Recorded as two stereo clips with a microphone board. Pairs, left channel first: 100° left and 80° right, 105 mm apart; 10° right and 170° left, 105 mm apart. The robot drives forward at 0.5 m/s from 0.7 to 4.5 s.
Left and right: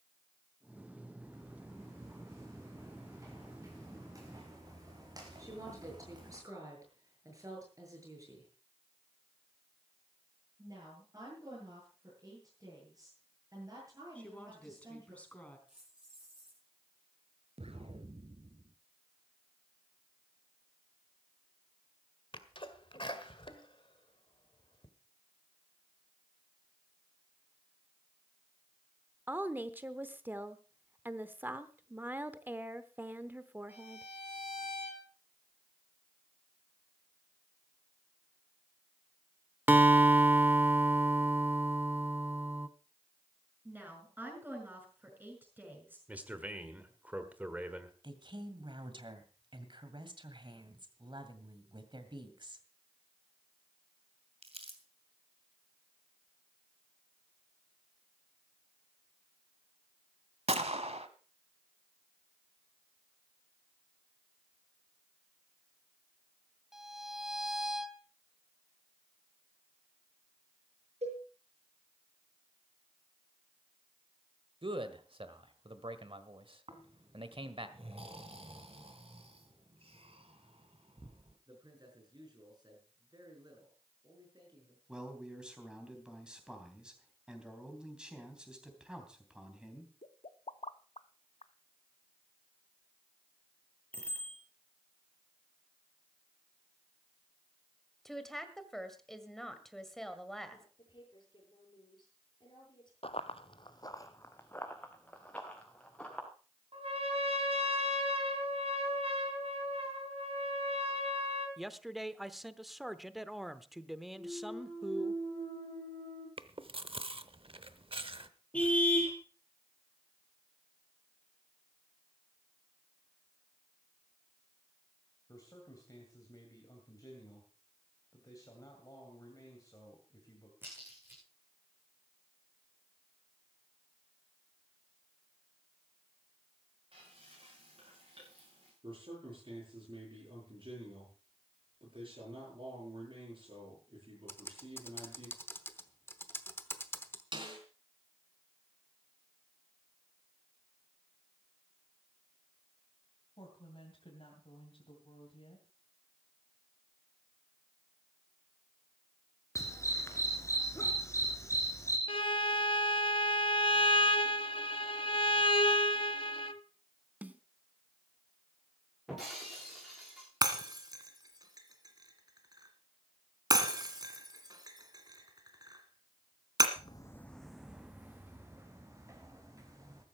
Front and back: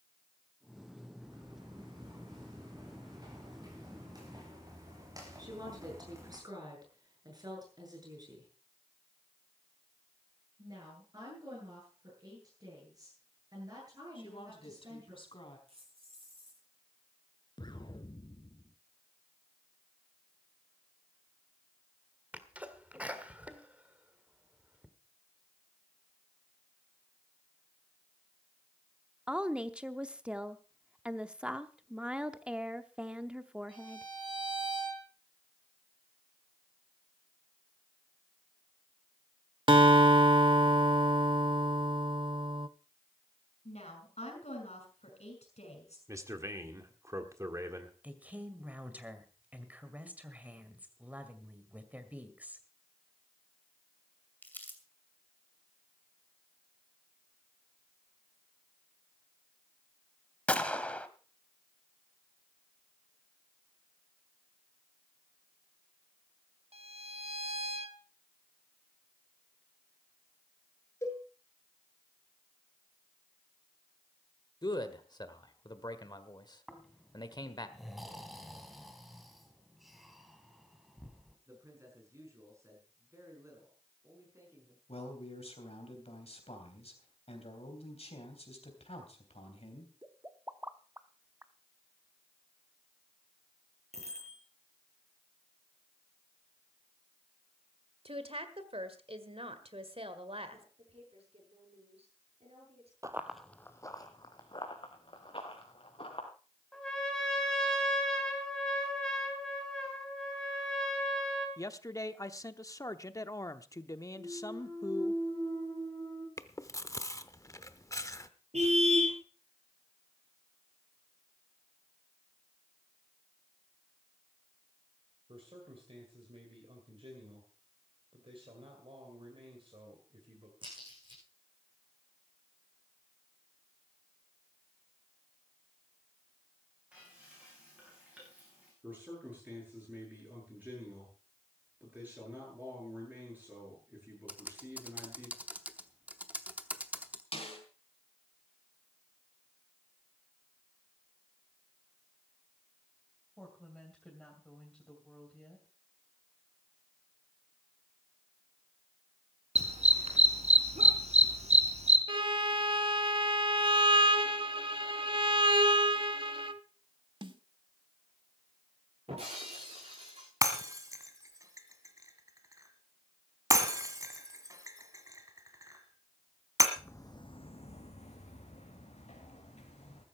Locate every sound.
1.2 s footsteps: 140° right, 7 m; by 6.4 s 125° right, 6 m
5.4 s a woman speaking: 140° right, 7.5 m
10.6 s a woman speaking: 140° right, 9.5 m
14.2 s a woman speaking: 25° left, 4 m
15.7 s keys jangling: 160° right, 9.5 m
17.6 s an explosion: 55° right, 1.3 m
22.3 s a sneeze: 95° left, 1.7 m
29.3 s a woman speaking: 120° right, 0.7 m
33.7 s a violin: 150° right, 7 m
39.7 s a guitar: 150° right, 0.5 m
43.6 s a woman speaking: 5° right, 6 m
46.1 s a man speaking: 145° right, 1.6 m
48.0 s a woman speaking: 115° right, 2 m
54.4 s crumpling: 85° right, 2.5 m
60.5 s a gunshot: 90° right, 1.0 m
66.7 s a violin: 165° right, 0.9 m
71.0 s a cowbell: 75° right, 7 m
74.6 s a man speaking: 55° right, 1.5 m
76.7 s snoring: 100° right, 2 m
81.5 s a man speaking: 130° right, 7 m
84.9 s a man speaking: 5° left, 3.5 m
90.0 s a pop: 105° left, 0.6 m
93.9 s a bicycle bell: 175° left, 6.5 m
98.0 s a woman speaking: 175° right, 1.7 m
100.5 s a woman speaking: 145° left, 7.5 m
103.0 s running footsteps: 115° left, 0.9 m; by 106.3 s 20° left, 4.5 m
106.7 s a trumpet: 95° right, 3.5 m
111.6 s a man speaking: 10° left, 0.8 m
114.2 s a clunk: 130° right, 9.5 m
116.4 s chewing: 70° right, 0.8 m
118.5 s a car horn: straight behind, 5.5 m
125.3 s a man speaking: 150° left, 3 m
130.6 s a crack: 150° right, 9.5 m
136.9 s frying: 110° right, 9 m
138.8 s a man speaking: 115° right, 9.5 m
144.3 s typing on a keyboard: 115° left, 0.9 m
147.3 s a snare drum: 40° right, 4 m
153.4 s a woman speaking: 75° left, 3 m
159.6 s a dog barking: 165° left, 2.5 m
162.1 s a violin: 135° left, 0.6 m
167.2 s a snare drum: 150° right, 0.6 m
169.1 s breaking glass: 165° right, 9.5 m
170.4 s breaking glass: 130° right, 1.7 m
176.8 s footsteps: 65° left, 1.0 m; by 180.0 s 20° right, 5 m